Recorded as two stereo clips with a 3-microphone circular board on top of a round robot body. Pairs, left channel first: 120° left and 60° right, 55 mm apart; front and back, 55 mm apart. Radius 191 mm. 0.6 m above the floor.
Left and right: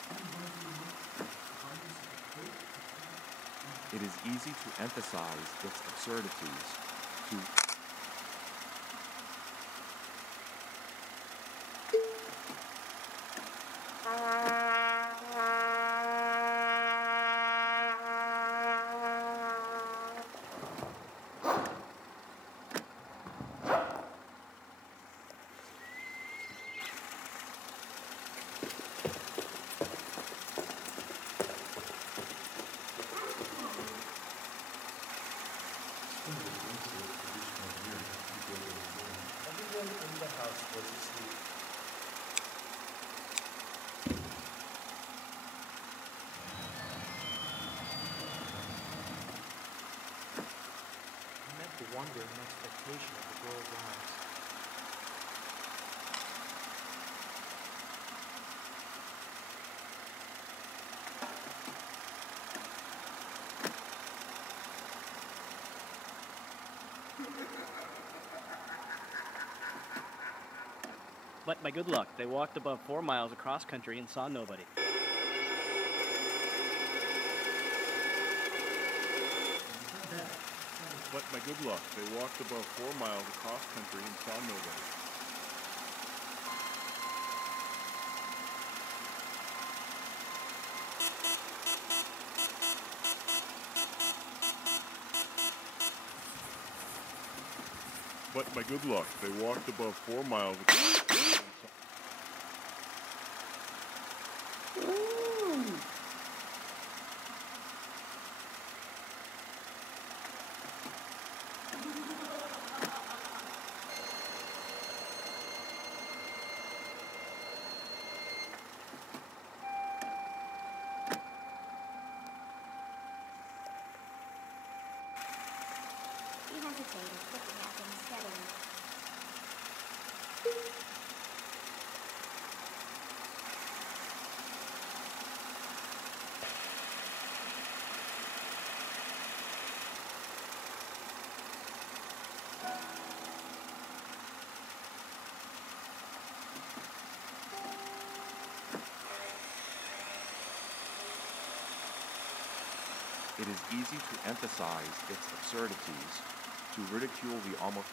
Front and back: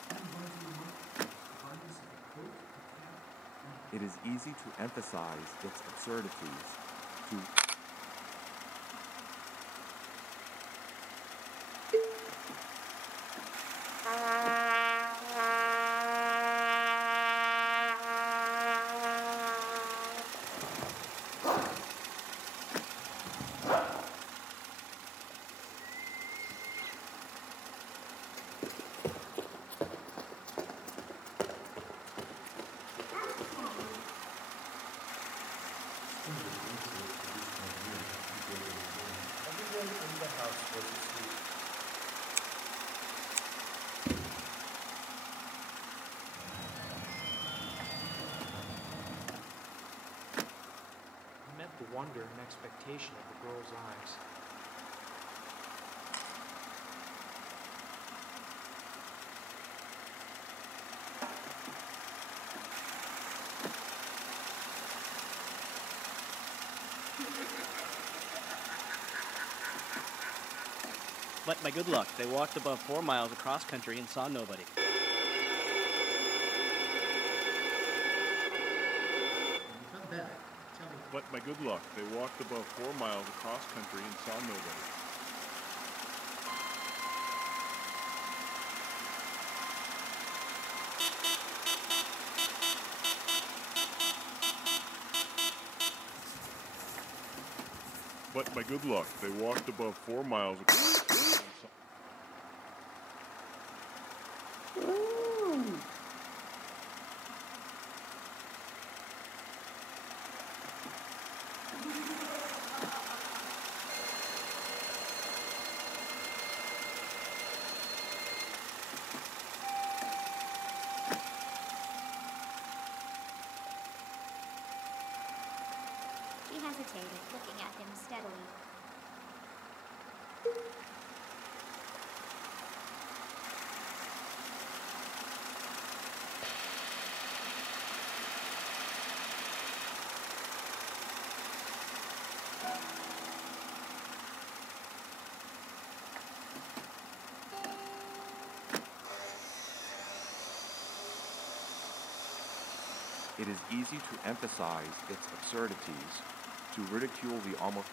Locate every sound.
0.1 s a man speaking: 35° right, 5.5 m; by 3.8 s 20° right, 10 m
3.9 s a man speaking: 30° left, 0.7 m
7.6 s a camera shutter: 125° left, 0.7 m
11.9 s a cowbell: 125° left, 0.7 m
14.1 s a trumpet: 90° left, 1.5 m
20.3 s a zipper: 15° left, 7.5 m
25.5 s a bird: 160° right, 1.1 m
28.4 s running footsteps: 10° right, 0.7 m; by 33.9 s 80° left, 6 m
33.1 s a child speaking: 70° right, 6 m
36.1 s a man speaking: 45° left, 7.5 m
39.5 s a man speaking: 125° left, 4 m
42.4 s scissors: 135° right, 0.8 m
44.0 s a thud: 110° right, 3.5 m
46.3 s a phone ringing: 55° left, 3.5 m
51.5 s a man speaking: 110° right, 2.5 m
56.1 s a camera shutter: 45° left, 3.5 m
61.2 s a snare drum: 130° right, 2.5 m
67.2 s laughter: 100° left, 9.5 m
71.5 s a man speaking: 110° right, 0.5 m
74.8 s a violin: 115° right, 2.5 m
79.7 s a man speaking: 100° right, 9 m
81.1 s a man speaking: 70° right, 0.9 m
86.5 s a trumpet: 115° left, 7 m
91.0 s an alarm: 85° left, 2.5 m
96.1 s writing: 5° right, 5.5 m
98.3 s a man speaking: 75° left, 0.6 m
100.7 s a drill: 15° left, 1.0 m
104.8 s a cat meowing: 40° right, 0.9 m
111.6 s laughter: 30° right, 7.5 m
113.9 s a violin: 50° right, 4.5 m
119.6 s a flute: 25° right, 3.5 m
126.5 s a woman speaking: 85° right, 2.5 m
130.4 s a cowbell: 40° left, 1.8 m
136.4 s a hiss: 70° left, 0.9 m
142.6 s a guitar: 25° right, 4 m
147.5 s a guitar: 100° left, 9 m
149.0 s sawing: 10° right, 6 m
153.4 s a man speaking: 125° right, 0.9 m